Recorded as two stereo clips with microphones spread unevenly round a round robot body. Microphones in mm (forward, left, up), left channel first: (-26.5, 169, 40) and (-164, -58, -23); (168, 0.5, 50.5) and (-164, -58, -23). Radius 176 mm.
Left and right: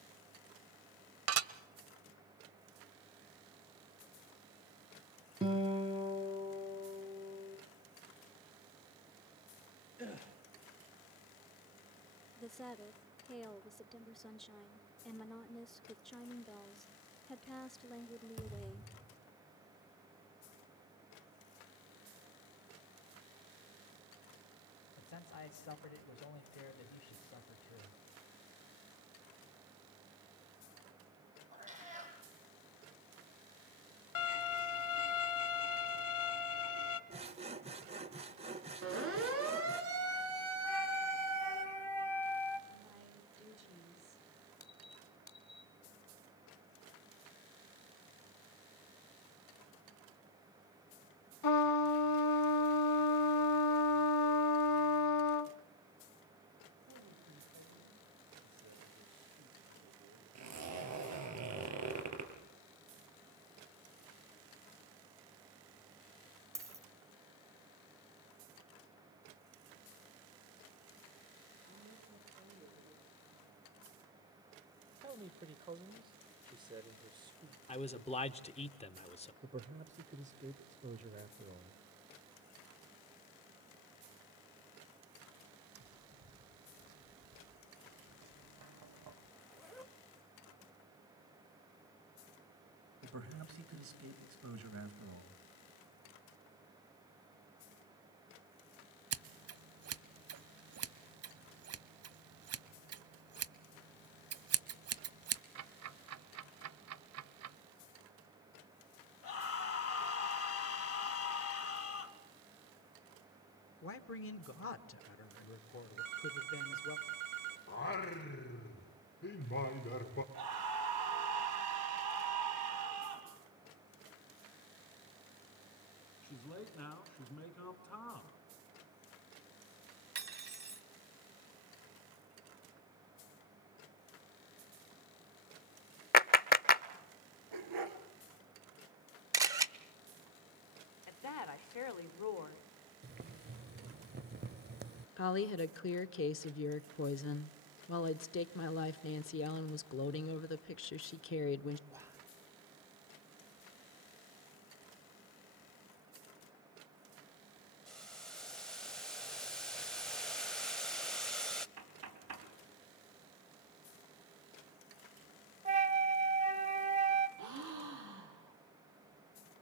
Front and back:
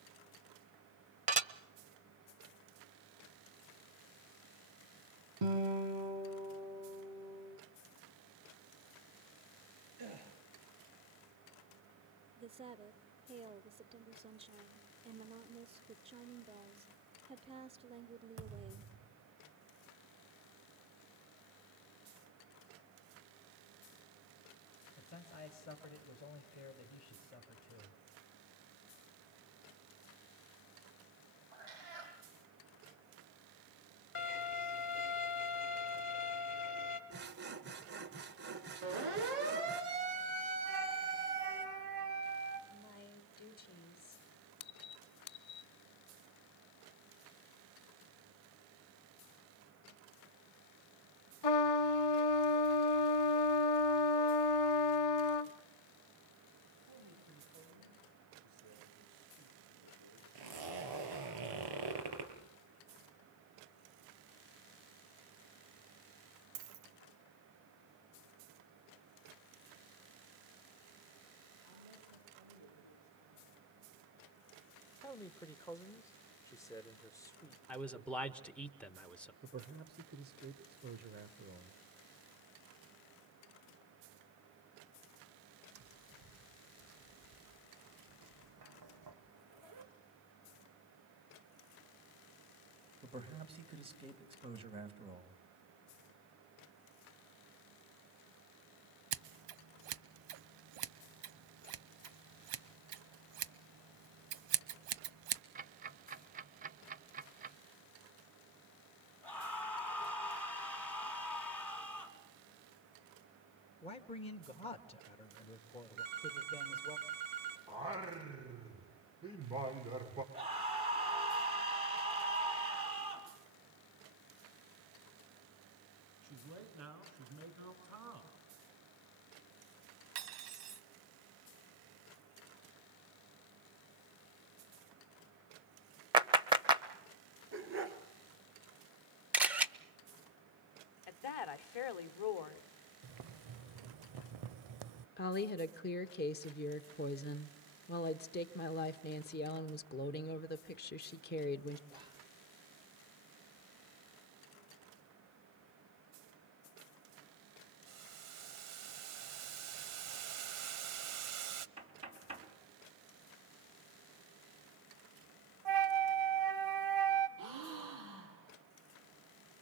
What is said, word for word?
The Sabbath, pale with September sunshine and monotonous with chiming bells, had passed languidly away. And since I had suffered, it was only fair that you should suffer too. Pretty colors, she said in her sweet. I was obliged to eat them, I was so. But perhaps you could escape exposure after all. But perhaps you could escape exposure after all. Why bring in God to utter a report of what could have been as well? Arr, in mind our fa- She's late now. She's making up town. At that, I fairly roared. Ollie had a clear case of uric poison. While I'd staked my life, Nancy Ellen was gloating over the picture she carried when she...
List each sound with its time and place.
1.3 s dishes clattering: 110° right, 1.2 m
5.4 s a guitar: 170° left, 2.5 m
10.0 s a gasp: 155° left, 5.5 m
12.4 s a woman speaking: 170° left, 0.9 m
18.4 s a thud: 175° left, 5 m
25.0 s a man speaking: 70° left, 2 m
31.5 s a cat meowing: 175° left, 7.5 m
34.1 s a violin: 70° left, 1.8 m
37.1 s sawing: 155° right, 1.6 m
38.8 s a siren: 160° right, 5 m; by 41.6 s 145° right, 8 m
40.6 s a flute: 145° left, 3.5 m
42.7 s a woman speaking: 60° right, 1.6 m
44.6 s a squeak: 25° right, 1.2 m
51.4 s a trumpet: 40° left, 1.1 m
56.9 s a man speaking: 145° right, 8 m
60.4 s a zipper: 145° right, 5 m
66.5 s a dropped coin: 155° left, 3.5 m
71.6 s a woman speaking: straight behind, 10 m
75.0 s a man speaking: 85° right, 1.1 m
77.7 s a man speaking: 125° left, 1.3 m
79.4 s a man speaking: 145° right, 1.4 m
85.8 s tapping: 130° right, 5.5 m
89.2 s a zipper: 150° left, 6.5 m
93.0 s a man speaking: 105° right, 2.5 m
99.1 s scissors: 150° right, 1.3 m
105.5 s ticking: 110° right, 0.8 m
109.2 s a scream: 100° left, 4 m
113.8 s a man speaking: 90° left, 1.6 m
116.0 s a phone ringing: 130° right, 2.5 m
117.7 s singing: 115° left, 4 m
120.3 s a scream: 100° right, 3.5 m
126.2 s a man speaking: 145° left, 5 m
130.2 s cutlery clinking: 170° right, 1.6 m
136.1 s a clap: 125° left, 0.9 m
137.5 s a dog barking: 110° right, 2.5 m
139.3 s a camera shutter: 120° right, 1.0 m
141.1 s a woman speaking: 25° left, 1.2 m
143.0 s boiling: 175° right, 0.7 m
145.2 s a woman speaking: 75° left, 0.9 m
151.9 s whispering: 150° right, 1.1 m
157.9 s boiling: 150° left, 1.2 m
161.8 s knocking: 100° right, 3 m
165.7 s a flute: straight behind, 1.7 m
167.4 s a gasp: 135° right, 7 m